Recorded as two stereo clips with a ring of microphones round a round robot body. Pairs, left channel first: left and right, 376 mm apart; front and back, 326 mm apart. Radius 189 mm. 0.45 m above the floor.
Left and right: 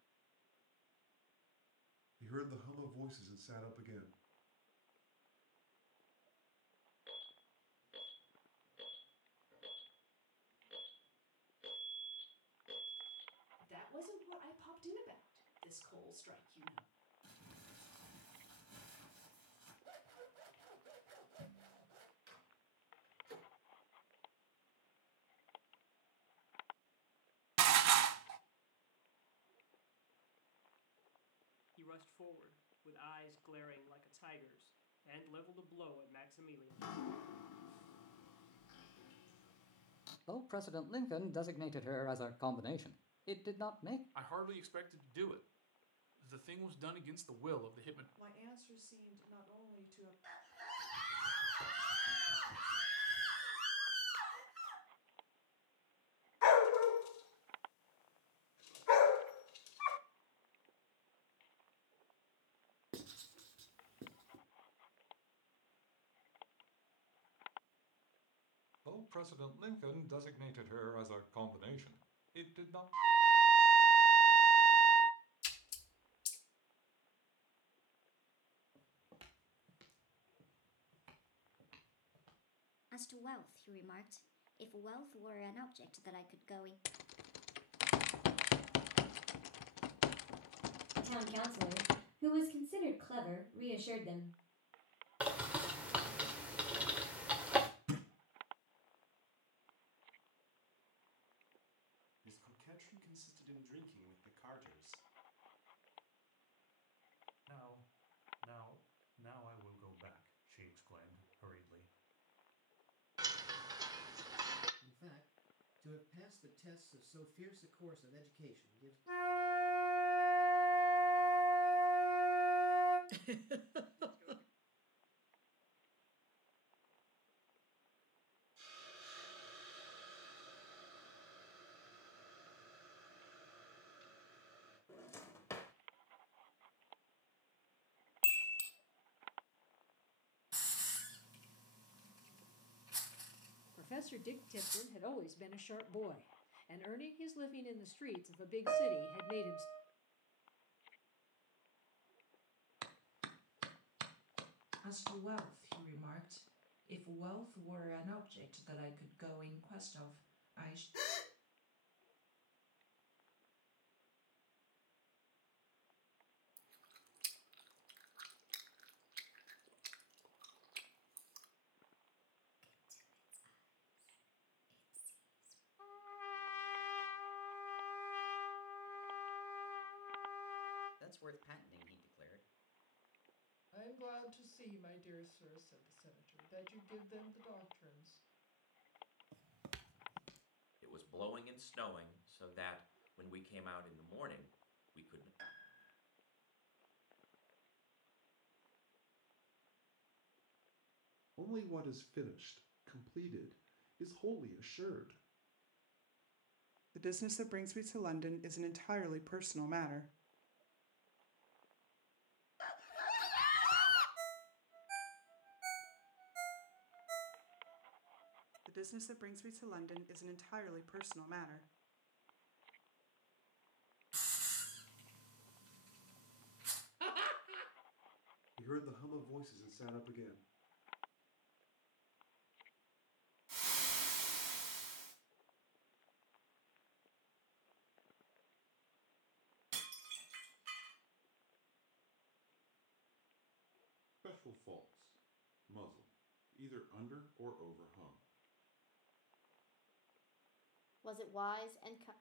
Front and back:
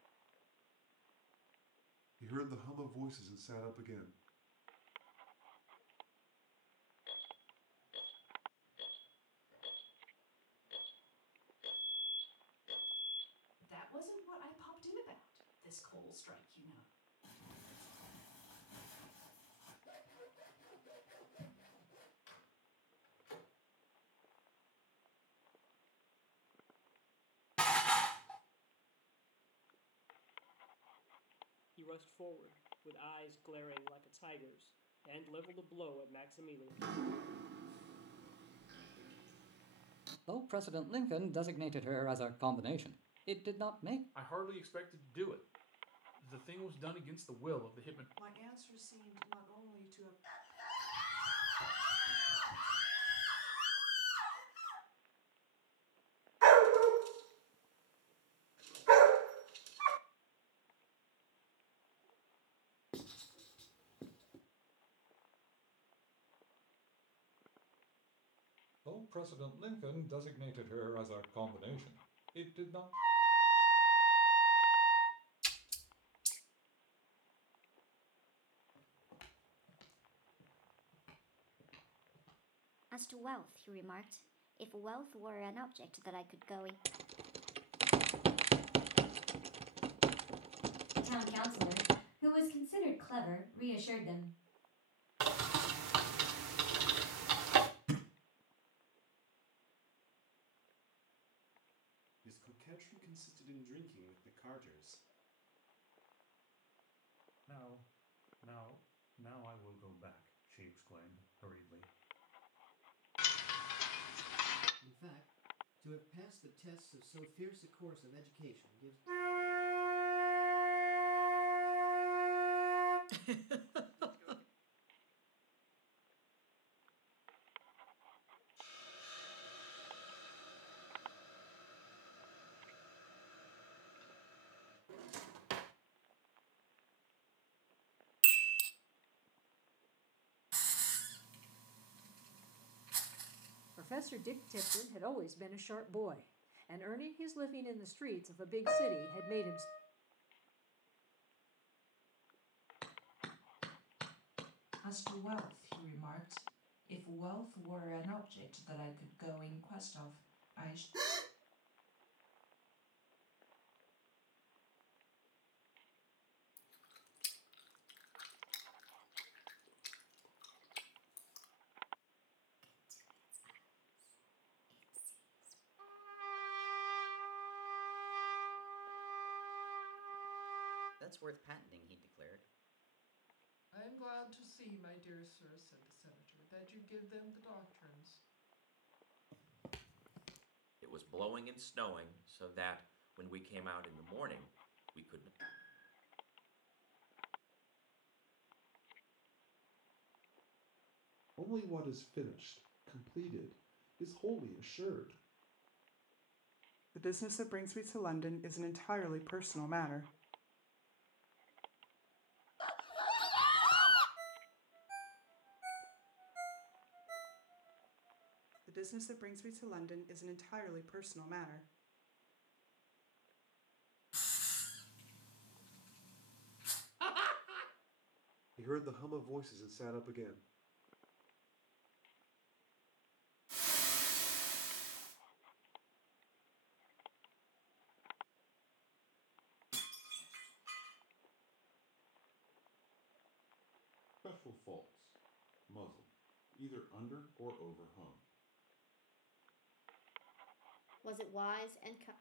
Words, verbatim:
He heard the hum of voices and sat up again. That wasn't what I popped in about, this coal strike, you know. He rushed forward, with eyes glaring like a tiger's, and leveled a blow at Maximilian. Though President Lincoln designated her as a combination, it did not make... I hardly expected to do it. The thing was done against the will of the hypnot... My answer seemed not only to have... Though President Lincoln designated her as a combination, it did not... As to wealth, he remarked, if wealth were an object that I could go in... The town councilor, who was considered clever, reassured them. His coquetry consisted in drinking with the Carters. Now, now, now I will go back, she exclaimed hurriedly. In fact, to have passed the tests of so fierce a course of education gives... Professor Dick Tipton had always been a sharp boy, and earning his living in the streets of a big city had made him... As to wealth, he remarked, if wealth were an object that I could go in quest of, I sh... That's worth patenting, he declared. I am glad to see, my dear sir, said the senator, that you give them the doctrines. It was blowing and snowing, so that when we came out in the morning, we could... Only what is finished, completed, is wholly assured. The business that brings me to London is an entirely personal matter. The business that brings me to London is an entirely personal matter. He heard the hum of voices and sat up again. Special faults. Muzzle. Either under or overhung. Was it wise and... Co-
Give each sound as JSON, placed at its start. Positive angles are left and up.
{"t": 2.2, "sound": "a man speaking", "azimuth_deg": -145, "distance_m": 2.5}
{"t": 7.1, "sound": "an alarm", "azimuth_deg": -5, "distance_m": 5.5}
{"t": 13.6, "sound": "a woman speaking", "azimuth_deg": -25, "distance_m": 6.0}
{"t": 17.2, "sound": "crumpling", "azimuth_deg": -40, "distance_m": 6.5}
{"t": 19.9, "sound": "scissors", "azimuth_deg": -70, "distance_m": 1.7}
{"t": 22.3, "sound": "a microwave", "azimuth_deg": -25, "distance_m": 5.0}
{"t": 27.6, "sound": "dishes clattering", "azimuth_deg": -85, "distance_m": 0.6}
{"t": 31.8, "sound": "a man speaking", "azimuth_deg": 65, "distance_m": 1.0}
{"t": 36.7, "sound": "dripping", "azimuth_deg": 125, "distance_m": 0.7}
{"t": 40.3, "sound": "a man speaking", "azimuth_deg": 150, "distance_m": 0.8}
{"t": 44.1, "sound": "a man speaking", "azimuth_deg": -85, "distance_m": 1.3}
{"t": 48.2, "sound": "a woman speaking", "azimuth_deg": -155, "distance_m": 2.0}
{"t": 50.2, "sound": "a scream", "azimuth_deg": 0, "distance_m": 4.5}
{"t": 56.4, "sound": "a dog barking", "azimuth_deg": 135, "distance_m": 0.7}
{"t": 62.9, "sound": "writing", "azimuth_deg": -85, "distance_m": 1.2}
{"t": 68.8, "sound": "a man speaking", "azimuth_deg": -110, "distance_m": 1.6}
{"t": 72.9, "sound": "a trumpet", "azimuth_deg": -100, "distance_m": 0.6}
{"t": 75.4, "sound": "a splash", "azimuth_deg": 85, "distance_m": 1.5}
{"t": 78.8, "sound": "footsteps", "azimuth_deg": -5, "distance_m": 2.5}
{"t": 82.9, "sound": "a woman speaking", "azimuth_deg": 100, "distance_m": 0.9}
{"t": 86.8, "sound": "a rattle", "azimuth_deg": 110, "distance_m": 0.5}
{"t": 91.0, "sound": "a woman speaking", "azimuth_deg": -15, "distance_m": 4.5}
{"t": 95.2, "sound": "a bird", "azimuth_deg": -175, "distance_m": 1.6}
{"t": 97.9, "sound": "a thud", "azimuth_deg": -135, "distance_m": 3.0}
{"t": 102.2, "sound": "a man speaking", "azimuth_deg": -115, "distance_m": 3.5}
{"t": 107.5, "sound": "a man speaking", "azimuth_deg": -80, "distance_m": 2.0}
{"t": 113.2, "sound": "a chime", "azimuth_deg": -10, "distance_m": 0.5}
{"t": 114.8, "sound": "a man speaking", "azimuth_deg": -150, "distance_m": 3.5}
{"t": 119.1, "sound": "a flute", "azimuth_deg": -170, "distance_m": 3.5}
{"t": 123.1, "sound": "a giggle", "azimuth_deg": -155, "distance_m": 0.7}
{"t": 128.6, "sound": "a hiss", "azimuth_deg": -50, "distance_m": 6.5}
{"t": 134.9, "sound": "a drawer", "azimuth_deg": 175, "distance_m": 0.9}
{"t": 138.2, "sound": "a chime", "azimuth_deg": 175, "distance_m": 0.7}
{"t": 140.5, "sound": "a hiss", "azimuth_deg": -170, "distance_m": 3.0}
{"t": 143.8, "sound": "a woman speaking", "azimuth_deg": 110, "distance_m": 1.1}
{"t": 148.7, "sound": "a piano", "azimuth_deg": -5, "distance_m": 1.8}
{"t": 152.8, "sound": "a clap", "azimuth_deg": -85, "distance_m": 1.0}
{"t": 154.8, "sound": "a woman speaking", "azimuth_deg": -30, "distance_m": 2.5}
{"t": 160.9, "sound": "a gasp", "azimuth_deg": 100, "distance_m": 1.2}
{"t": 166.6, "sound": "chewing", "azimuth_deg": -40, "distance_m": 1.1}
{"t": 172.6, "sound": "whispering", "azimuth_deg": -150, "distance_m": 5.0}
{"t": 175.8, "sound": "a trumpet", "azimuth_deg": 175, "distance_m": 2.0}
{"t": 181.0, "sound": "a man speaking", "azimuth_deg": 140, "distance_m": 1.6}
{"t": 183.7, "sound": "a woman speaking", "azimuth_deg": 25, "distance_m": 2.0}
{"t": 189.3, "sound": "footsteps", "azimuth_deg": -130, "distance_m": 0.8}
{"t": 190.8, "sound": "a man speaking", "azimuth_deg": 140, "distance_m": 1.6}
{"t": 195.4, "sound": "a piano", "azimuth_deg": -70, "distance_m": 2.5}
{"t": 201.4, "sound": "a man speaking", "azimuth_deg": -120, "distance_m": 1.1}
{"t": 206.9, "sound": "a woman speaking", "azimuth_deg": -75, "distance_m": 0.8}
{"t": 212.6, "sound": "a scream", "azimuth_deg": 55, "distance_m": 0.8}
{"t": 214.2, "sound": "a ringtone", "azimuth_deg": -95, "distance_m": 0.7}
{"t": 218.7, "sound": "a woman speaking", "azimuth_deg": -130, "distance_m": 1.0}
{"t": 224.1, "sound": "a hiss", "azimuth_deg": -50, "distance_m": 5.0}
{"t": 227.0, "sound": "laughter", "azimuth_deg": -150, "distance_m": 1.5}
{"t": 228.6, "sound": "a man speaking", "azimuth_deg": 105, "distance_m": 1.7}
{"t": 233.5, "sound": "frying", "azimuth_deg": -125, "distance_m": 3.5}
{"t": 239.7, "sound": "dishes clattering", "azimuth_deg": -100, "distance_m": 2.5}
{"t": 244.2, "sound": "a man speaking", "azimuth_deg": -65, "distance_m": 1.5}
{"t": 251.0, "sound": "a woman speaking", "azimuth_deg": 25, "distance_m": 1.1}